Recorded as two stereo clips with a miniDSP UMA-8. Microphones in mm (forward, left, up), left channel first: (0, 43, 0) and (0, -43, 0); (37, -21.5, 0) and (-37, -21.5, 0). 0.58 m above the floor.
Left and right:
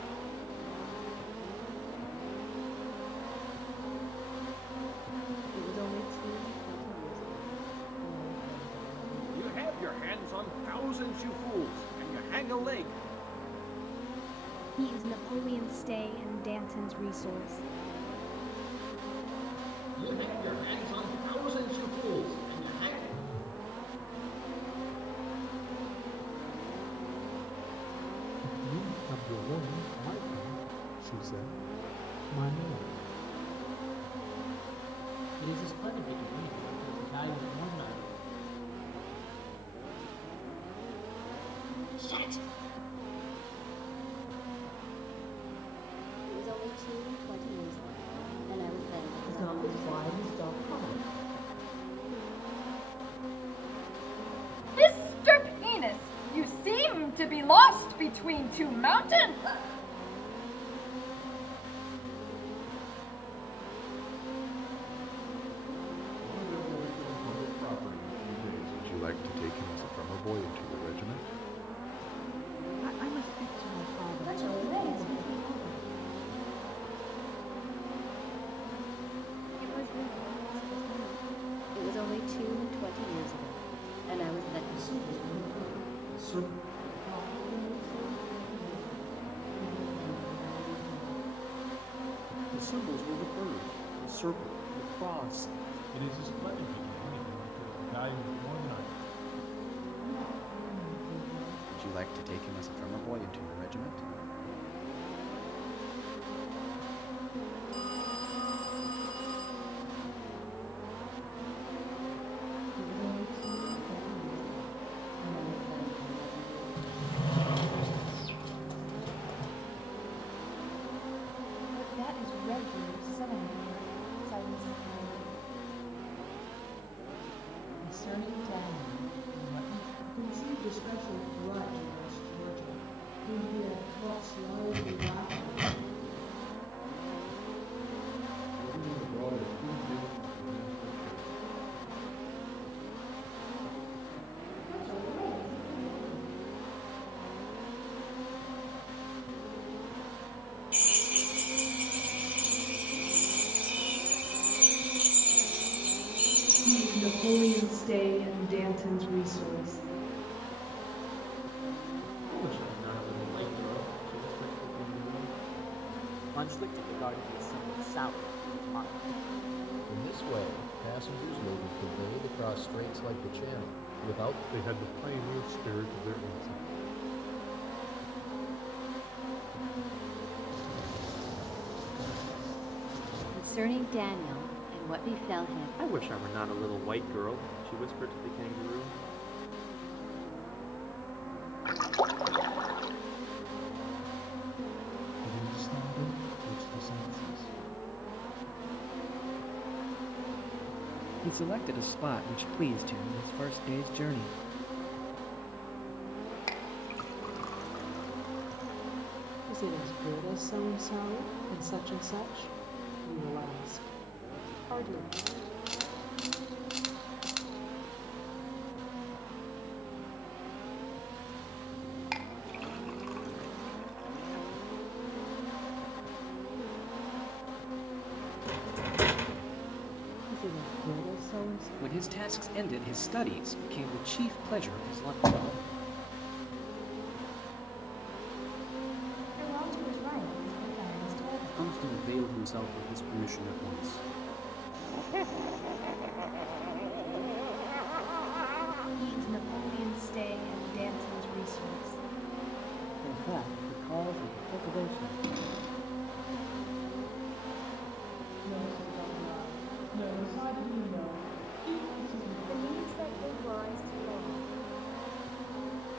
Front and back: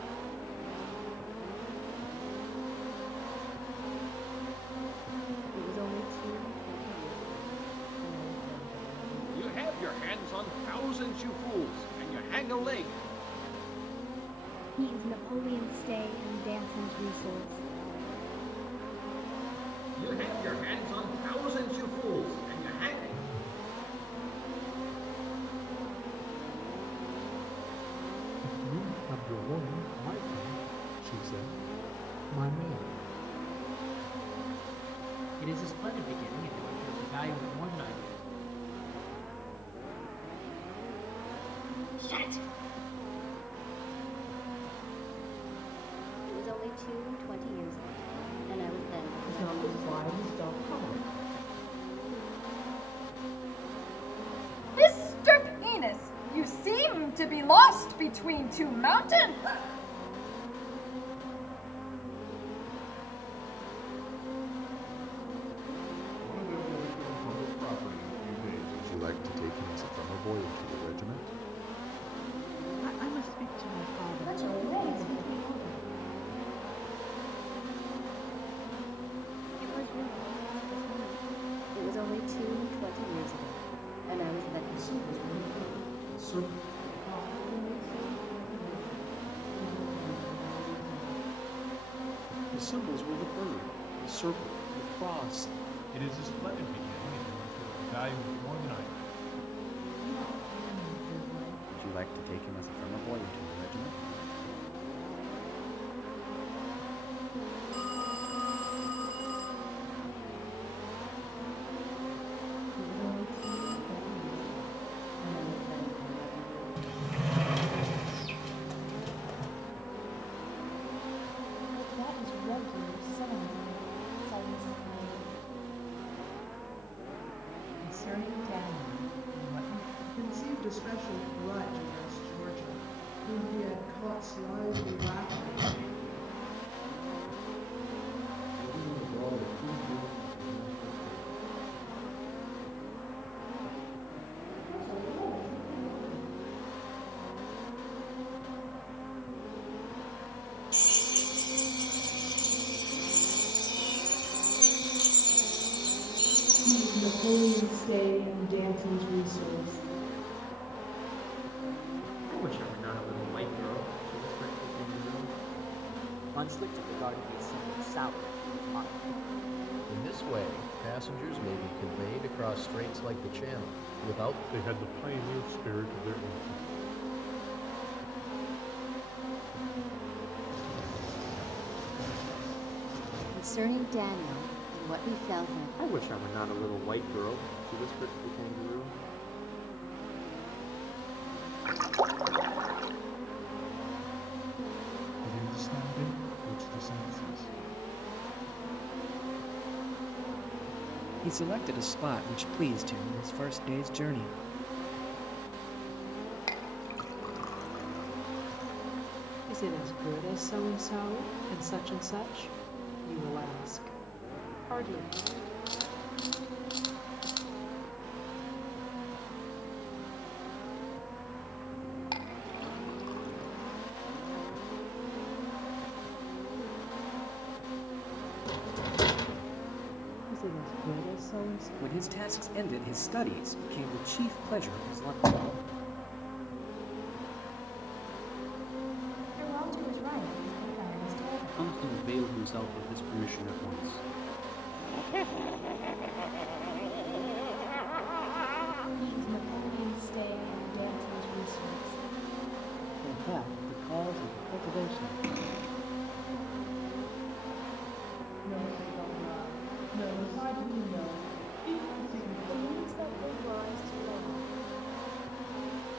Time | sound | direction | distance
5.5 | a woman speaking | 170° left | 0.8 m
9.3 | a man speaking | 70° right | 1.1 m
14.8 | a woman speaking | straight behind | 0.8 m
20.0 | a man speaking | 110° right | 6.5 m
23.1 | a phone buzzing | 85° left | 1.0 m
28.4 | a man speaking | 110° left | 2 m
35.4 | a man speaking | 80° left | 5 m
42.0 | a shout | 65° left | 3 m
46.3 | a woman speaking | 75° right | 1.6 m
49.3 | a woman speaking | 45° left | 2.5 m
54.8 | a shout | 35° left | 0.7 m
59.4 | a shout | 125° right | 3 m
66.2 | a man speaking | 65° right | 5.5 m
68.8 | a man speaking | 160° left | 1.0 m
72.8 | a woman speaking | 50° right | 0.9 m
74.2 | a woman speaking | 45° right | 5 m
79.6 | a woman speaking | 50° left | 1.1 m
81.8 | a woman speaking | 165° left | 1.5 m
84.7 | a man speaking | 45° right | 6.5 m
87.3 | a woman speaking | 20° right | 8.5 m
92.5 | a man speaking | 105° right | 1.3 m
95.9 | a man speaking | 90° right | 3 m
99.9 | a woman speaking | 80° right | 8.5 m
101.7 | a man speaking | straight ahead | 0.6 m
107.7 | a phone ringing | 100° left | 3 m
112.8 | a woman speaking | 60° right | 4 m
116.8 | a sliding door | 95° left | 3 m
121.8 | a woman speaking | 15° left | 3 m
127.8 | a woman speaking | 120° left | 3.5 m
130.1 | a woman speaking | 90° right | 8 m
134.7 | a zipper | 165° right | 2 m
138.6 | a man speaking | 10° right | 8.5 m
144.7 | a woman speaking | 15° left | 6 m
150.7 | a drill | 20° right | 3 m
156.7 | a woman speaking | 5° right | 8.5 m
162.3 | a man speaking | 85° right | 7.5 m
166.3 | a man speaking | 145° left | 1.5 m
169.9 | a man speaking | 85° left | 1.8 m
174.5 | a man speaking | 130° right | 1.0 m
180.5 | crumpling | 75° right | 9.5 m
183.3 | a woman speaking | 160° right | 1.0 m
185.8 | a man speaking | 15° right | 1.0 m
191.7 | a splash | 135° left | 0.5 m
195.2 | a man speaking | 85° left | 4 m
201.2 | a man speaking | 115° left | 0.6 m
206.5 | a clink | 40° left | 1.6 m
209.5 | a woman speaking | 100° right | 1.6 m
215.1 | a camera shutter | 5° right | 1.7 m
222.1 | a clink | 5° right | 2.5 m
228.4 | a rattle | 30° right | 1.3 m
230.3 | a woman speaking | 15° right | 0.9 m
231.8 | a man speaking | 20° left | 1.2 m
235.2 | a door slam | 45° left | 2.5 m
239.4 | a woman speaking | 135° right | 3 m
241.6 | a man speaking | 60° right | 1.0 m
244.7 | laughter | 55° right | 0.7 m
249.0 | a woman speaking | 10° left | 3 m
253.0 | a man speaking | 60° left | 1.4 m
255.2 | a cupboard door | 115° right | 6 m
258.4 | a woman speaking | 70° right | 4 m
262.5 | a woman speaking | 155° right | 2.5 m